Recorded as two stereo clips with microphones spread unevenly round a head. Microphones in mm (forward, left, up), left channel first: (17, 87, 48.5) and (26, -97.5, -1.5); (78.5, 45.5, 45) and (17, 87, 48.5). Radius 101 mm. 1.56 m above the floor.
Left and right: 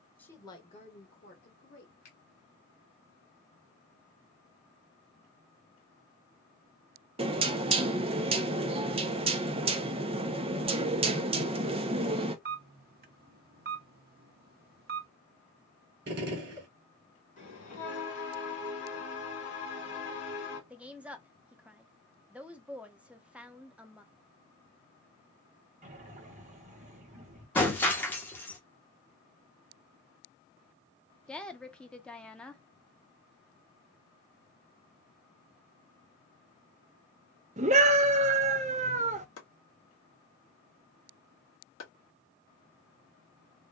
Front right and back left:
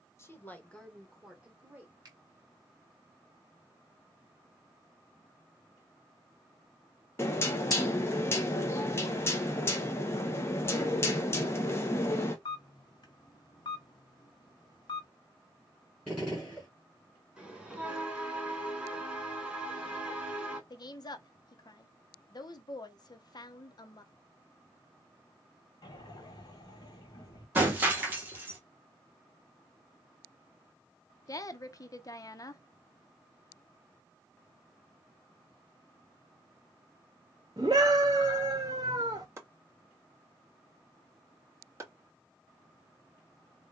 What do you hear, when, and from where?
0.2 s a woman speaking: 20° left, 1.1 m; by 1.9 s 80° left, 1.7 m
2.0 s a finger snap: 115° left, 1.8 m
7.2 s knocking: 25° right, 0.6 m
12.4 s a camera shutter: 45° right, 0.6 m
16.1 s a gunshot: 115° right, 1.6 m
17.4 s a bell: 75° left, 2.5 m
20.7 s a woman speaking: straight ahead, 0.8 m
25.8 s breathing: 30° right, 1.3 m
27.6 s breaking glass: 125° left, 1.0 m
31.3 s a woman speaking: 10° left, 0.8 m
37.6 s a scream: 150° right, 0.6 m
39.4 s chopping: 95° left, 1.5 m